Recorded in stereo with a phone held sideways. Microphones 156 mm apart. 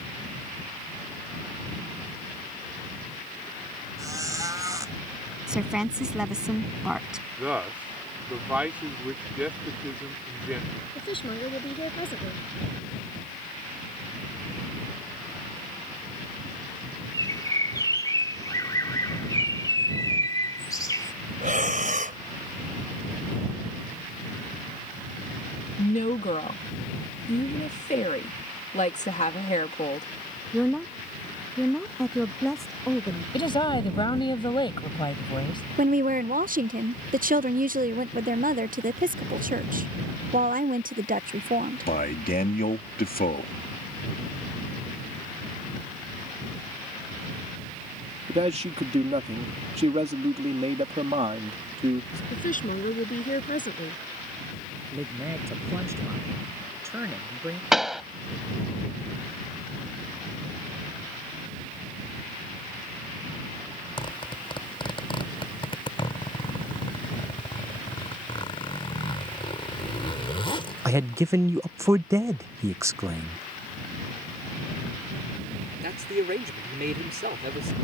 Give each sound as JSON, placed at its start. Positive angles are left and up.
{"t": 4.0, "sound": "a squeak", "side_deg": -20}
{"t": 5.5, "sound": "a woman speaking", "side_deg": -5}
{"t": 7.4, "sound": "a man speaking", "side_deg": -10}
{"t": 10.9, "sound": "a woman speaking", "side_deg": 30}
{"t": 17.1, "sound": "a bird", "side_deg": 25}
{"t": 21.4, "sound": "breathing", "side_deg": -60}
{"t": 25.8, "sound": "a woman speaking", "side_deg": 50}
{"t": 30.5, "sound": "a woman speaking", "side_deg": 0}
{"t": 33.3, "sound": "a woman speaking", "side_deg": 30}
{"t": 35.8, "sound": "a woman speaking", "side_deg": -65}
{"t": 41.9, "sound": "a man speaking", "side_deg": 70}
{"t": 48.3, "sound": "a man speaking", "side_deg": -45}
{"t": 52.3, "sound": "a woman speaking", "side_deg": 60}
{"t": 54.9, "sound": "a man speaking", "side_deg": -15}
{"t": 57.7, "sound": "a pop", "side_deg": 0}
{"t": 64.0, "sound": "a zipper", "side_deg": 35}
{"t": 70.8, "sound": "a man speaking", "side_deg": -20}
{"t": 75.8, "sound": "a man speaking", "side_deg": -80}